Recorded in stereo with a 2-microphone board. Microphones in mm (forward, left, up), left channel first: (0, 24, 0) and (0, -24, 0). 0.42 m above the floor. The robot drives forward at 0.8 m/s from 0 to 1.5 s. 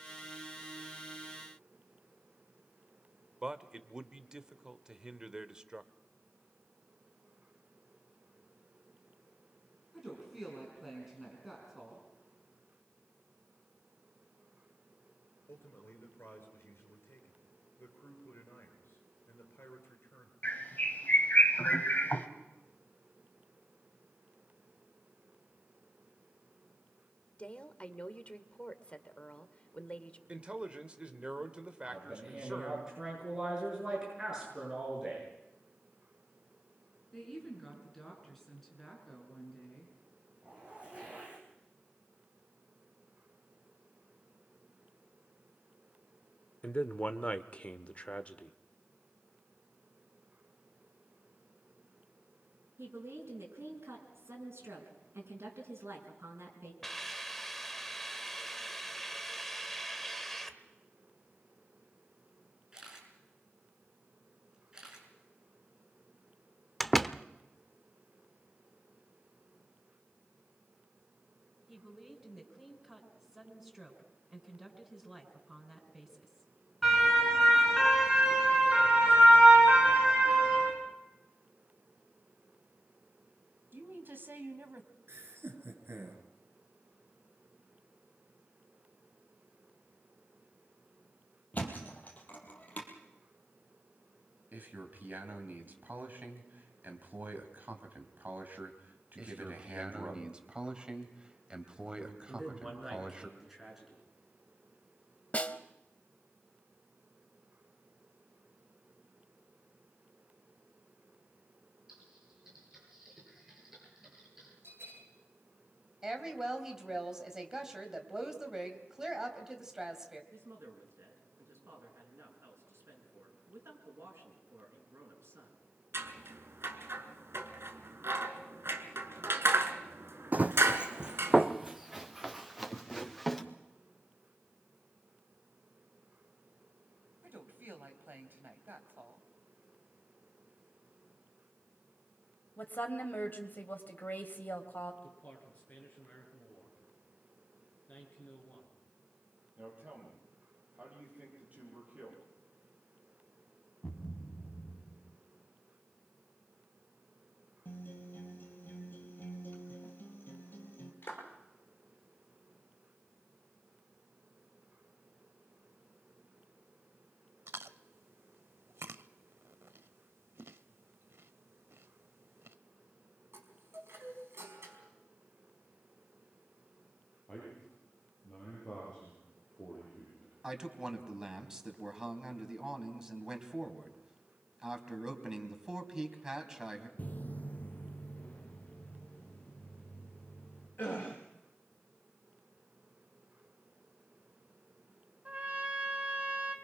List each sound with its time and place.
3.4 s a man speaking: 20° right (ahead or behind), 1.0 m
9.9 s a woman speaking: 5° right (ahead or behind), 5 m
15.5 s a man speaking: 65° left (ahead or behind), 5 m
20.4 s a bird: 45° left (ahead or behind), 2.0 m
27.4 s a woman speaking: 30° left (ahead or behind), 1.2 m
30.3 s a man speaking: 25° right (ahead or behind), 1.5 m
31.9 s a man speaking: 15° right (ahead or behind), 8 m
37.1 s a woman speaking: 10° left (ahead or behind), 6.5 m
40.4 s a zipper: 30° right (ahead or behind), 6 m
46.6 s a man speaking: 30° left (ahead or behind), 0.8 m
52.8 s a woman speaking: 75° right (ahead or behind), 5.5 m
56.8 s a hiss: 5° left (ahead or behind), 1.3 m
62.7 s a camera shutter: 15° right (ahead or behind), 5.5 m
66.8 s a door slam: 5° left (ahead or behind), 0.6 m
71.7 s a woman speaking: 10° right (ahead or behind), 4 m
76.8 s a siren: 5° right (ahead or behind), 7 m; by 80.7 s 25° right (ahead or behind), 8.5 m
83.7 s a woman speaking: 55° right (ahead or behind), 2.5 m
85.1 s laughter: 75° right (ahead or behind), 5 m
91.5 s a thud: 40° left (ahead or behind), 3.5 m
94.5 s a man speaking: 45° right (ahead or behind), 3 m
99.2 s a man speaking: 25° right (ahead or behind), 2.5 m
102.3 s a man speaking: 5° right (ahead or behind), 6 m
105.3 s a snare drum: 35° left (ahead or behind), 0.9 m
111.9 s typing on a keyboard: 5° right (ahead or behind), 8 m
114.6 s a bell: 60° right (ahead or behind), 9 m
116.0 s a woman speaking: 10° right (ahead or behind), 2.5 m
120.3 s a woman speaking: 75° right (ahead or behind), 6 m
125.9 s scissors: 80° right, 1.7 m
130.3 s running footsteps: 45° right (ahead or behind), 0.8 m; by 133.4 s centre (ahead or behind), 3 m
137.2 s a woman speaking: 50° right (ahead or behind), 2.5 m
142.6 s a woman speaking: 45° left (ahead or behind), 2 m
145.0 s a man speaking: 35° left (ahead or behind), 7 m
149.6 s a man speaking: 35° right (ahead or behind), 9.5 m
153.8 s a thud: 25° left (ahead or behind), 1.1 m
157.7 s a guitar: 50° left (ahead or behind), 3 m
161.0 s a clap: 60° left (ahead or behind), 6 m
167.5 s chewing: 75° right (ahead or behind), 0.6 m
173.3 s a chime: 70° right (ahead or behind), 4.5 m
177.3 s a man speaking: 20° left (ahead or behind), 9.5 m
180.4 s a man speaking: 15° right (ahead or behind), 3 m
187.0 s footsteps: 45° left (ahead or behind), 0.5 m; by 190.7 s 30° left (ahead or behind), 6 m
190.8 s a gasp: 45° left (ahead or behind), 7 m
195.2 s a trumpet: 35° right (ahead or behind), 1.6 m